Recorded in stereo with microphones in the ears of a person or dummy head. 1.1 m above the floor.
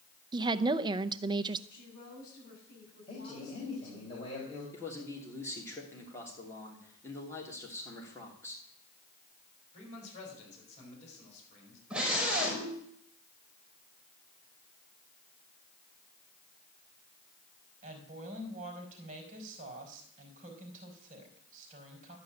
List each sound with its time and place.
0.3 s a woman speaking: 25° right (ahead or behind), 0.6 m
1.7 s a woman speaking: 45° left (ahead or behind), 8.5 m
3.1 s a man speaking: 25° left (ahead or behind), 4 m
4.7 s a man speaking: 10° left (ahead or behind), 3 m
9.7 s a man speaking: 35° left (ahead or behind), 6.5 m
11.9 s a scream: 5° right (ahead or behind), 5 m
17.8 s a woman speaking: 45° right (ahead or behind), 4 m